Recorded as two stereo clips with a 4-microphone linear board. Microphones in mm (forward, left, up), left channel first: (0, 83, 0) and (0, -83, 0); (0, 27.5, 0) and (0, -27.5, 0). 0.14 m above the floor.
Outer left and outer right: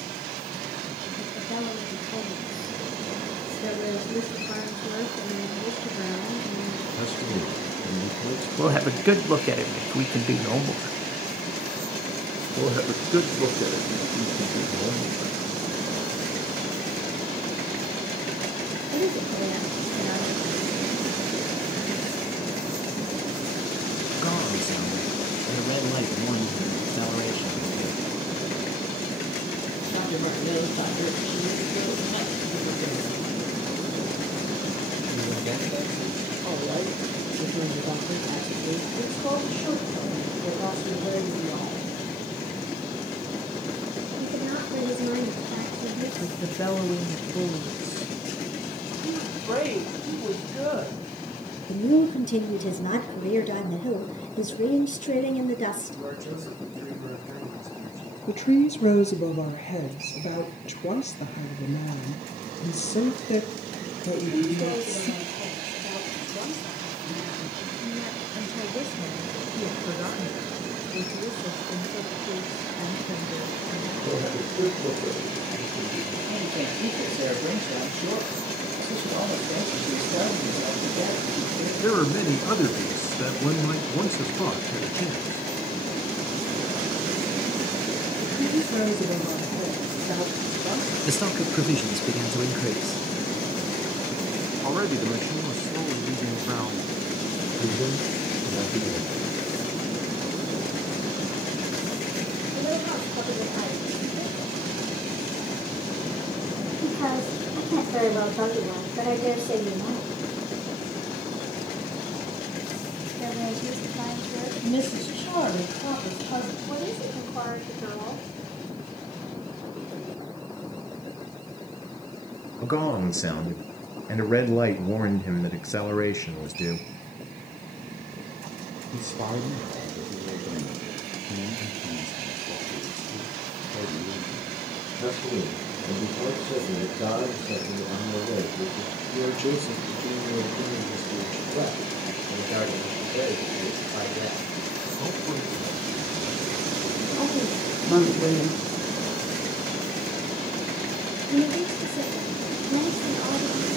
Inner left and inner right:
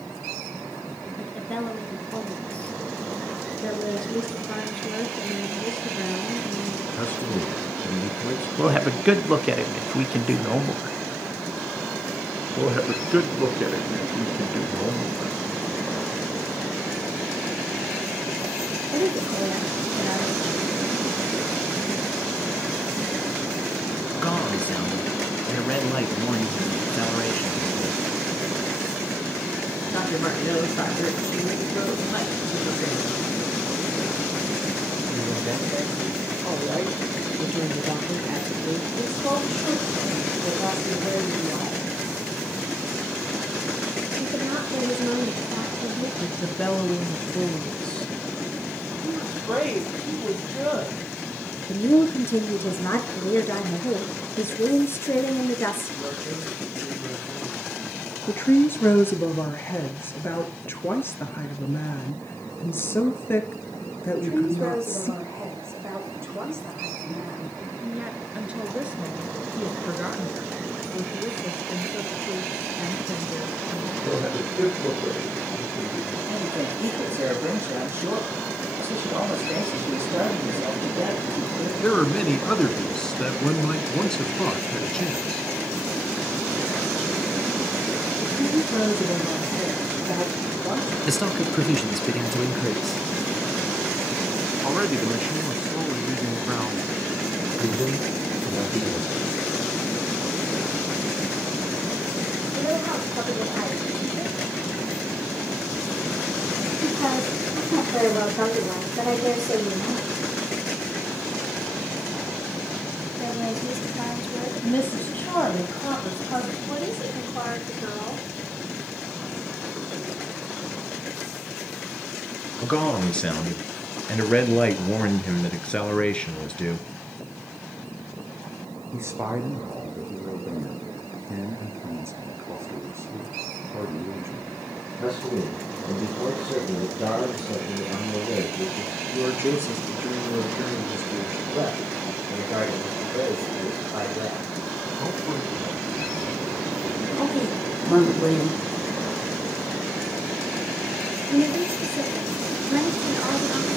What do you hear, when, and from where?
1.2 s a woman speaking: 25° left (ahead or behind), 2 m
3.6 s a woman speaking: 10° left (ahead or behind), 1.9 m
6.9 s a man speaking: 35° left (ahead or behind), 2 m
8.6 s a man speaking: 15° right (ahead or behind), 1.0 m
12.6 s a man speaking: 25° right (ahead or behind), 1.7 m
18.9 s a woman speaking: 55° right (ahead or behind), 1.7 m
24.1 s a man speaking: 30° left (ahead or behind), 1.3 m
29.9 s a man speaking: 45° left (ahead or behind), 2 m
35.1 s a man speaking: 30° right (ahead or behind), 4.5 m
36.4 s a woman speaking: 25° right (ahead or behind), 2.5 m
39.0 s a woman speaking: 10° left (ahead or behind), 5 m
44.2 s a woman speaking: 65° right (ahead or behind), 2.5 m
46.2 s a woman speaking: 20° left (ahead or behind), 1.4 m
49.0 s a woman speaking: centre (ahead or behind), 4.5 m
51.7 s a woman speaking: 50° left (ahead or behind), 2.5 m
55.9 s a man speaking: 20° right (ahead or behind), 7 m
58.3 s a woman speaking: 40° left (ahead or behind), 2.5 m
64.1 s a woman speaking: 45° right (ahead or behind), 7 m
67.8 s a woman speaking: 20° right (ahead or behind), 1.8 m
74.0 s a man speaking: 25° right (ahead or behind), 6.5 m
76.3 s a man speaking: 40° right (ahead or behind), 6.5 m
81.8 s a man speaking: 15° left (ahead or behind), 1.4 m
88.2 s a woman speaking: 30° right (ahead or behind), 7.5 m
91.0 s a man speaking: centre (ahead or behind), 1.3 m
94.6 s a man speaking: 15° right (ahead or behind), 1.0 m
97.6 s a man speaking: 5° left (ahead or behind), 2.5 m
102.5 s a woman speaking: 40° right (ahead or behind), 5.5 m
106.8 s a woman speaking: 5° right (ahead or behind), 7 m
113.2 s a woman speaking: 5° right (ahead or behind), 4 m
114.6 s a woman speaking: 30° left (ahead or behind), 3.5 m
116.7 s a woman speaking: 5° left (ahead or behind), 5 m
122.6 s a man speaking: 20° left (ahead or behind), 1.8 m
128.9 s a man speaking: 50° right (ahead or behind), 2.5 m
135.0 s a man speaking: 15° right (ahead or behind), 5.5 m
139.1 s a man speaking: 40° right (ahead or behind), 3 m
141.5 s a man speaking: 40° right (ahead or behind), 6 m
145.0 s a man speaking: 25° right (ahead or behind), 7.5 m
147.1 s a woman speaking: centre (ahead or behind), 4 m
151.3 s a woman speaking: 35° right (ahead or behind), 2.5 m